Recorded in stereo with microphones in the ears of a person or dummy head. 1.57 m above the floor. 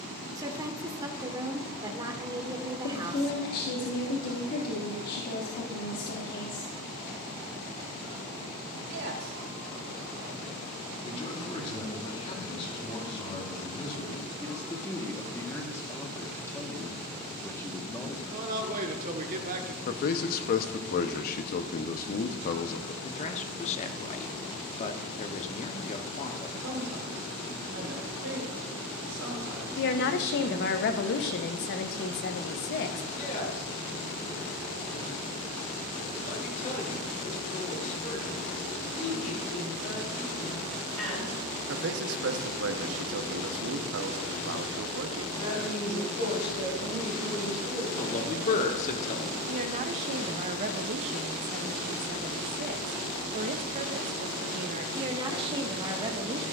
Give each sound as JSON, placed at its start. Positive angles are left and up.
{"t": 0.3, "sound": "a woman speaking", "side_deg": -20, "distance_m": 1.4}
{"t": 2.8, "sound": "a woman speaking", "side_deg": 60, "distance_m": 1.4}
{"t": 8.9, "sound": "a man speaking", "side_deg": -65, "distance_m": 1.8}
{"t": 11.0, "sound": "a man speaking", "side_deg": 35, "distance_m": 2.5}
{"t": 14.4, "sound": "a man speaking", "side_deg": 15, "distance_m": 1.3}
{"t": 18.3, "sound": "a man speaking", "side_deg": -45, "distance_m": 1.4}
{"t": 19.9, "sound": "a man speaking", "side_deg": 50, "distance_m": 0.9}
{"t": 23.0, "sound": "a man speaking", "side_deg": 40, "distance_m": 0.9}
{"t": 26.6, "sound": "a man speaking", "side_deg": -75, "distance_m": 3.0}
{"t": 29.8, "sound": "a woman speaking", "side_deg": 50, "distance_m": 0.9}
{"t": 33.1, "sound": "a man speaking", "side_deg": 45, "distance_m": 1.9}
{"t": 39.0, "sound": "a woman speaking", "side_deg": 30, "distance_m": 4.5}
{"t": 41.7, "sound": "a man speaking", "side_deg": -75, "distance_m": 1.0}
{"t": 45.4, "sound": "a woman speaking", "side_deg": 90, "distance_m": 5.5}
{"t": 47.9, "sound": "a man speaking", "side_deg": 40, "distance_m": 1.1}
{"t": 49.5, "sound": "a woman speaking", "side_deg": -30, "distance_m": 0.6}
{"t": 55.0, "sound": "a woman speaking", "side_deg": -30, "distance_m": 1.4}